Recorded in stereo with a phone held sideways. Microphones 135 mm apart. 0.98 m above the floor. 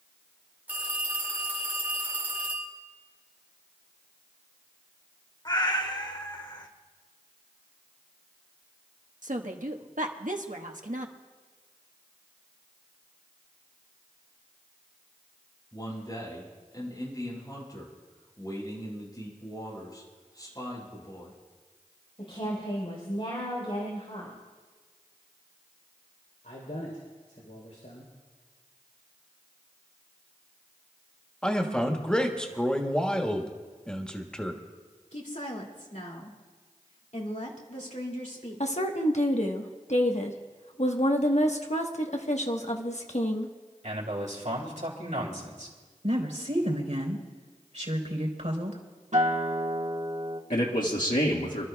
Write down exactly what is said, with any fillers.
So they do, but this warehouse cannot. One day, an Indian hunter, wading in the deep waters, spied the boy. The campaign was now getting hot. I've done it, said Wolverstone. I have found grapes growing wild, answered Turk. Keep silence now, and let the stranger speak. A certain Dudu, David, was one of the most trusted officials of this king. Annabelle is fond of talking nonsense. Never see them again, she repeated, puzzled. And it was the same with her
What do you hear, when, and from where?
0.7 s a phone ringing: 10° right (ahead or behind), 2.5 m
5.5 s a cat meowing: 30° left (ahead or behind), 1.1 m
9.2 s a woman speaking: 70° right (ahead or behind), 1.3 m
15.7 s a man speaking: 30° left (ahead or behind), 5.5 m
22.2 s a woman speaking: 45° left (ahead or behind), 4 m
26.4 s a man speaking: 75° left (ahead or behind), 3.5 m
31.4 s a man speaking: 5° left (ahead or behind), 1.4 m
35.1 s a woman speaking: 65° left (ahead or behind), 2.5 m
38.6 s a woman speaking: 55° left (ahead or behind), 1.2 m
43.8 s a man speaking: 65° right (ahead or behind), 3 m
46.0 s a woman speaking: 65° right (ahead or behind), 3.5 m
49.1 s a guitar: 60° right (ahead or behind), 1.4 m
50.5 s a man speaking: 75° left (ahead or behind), 1.7 m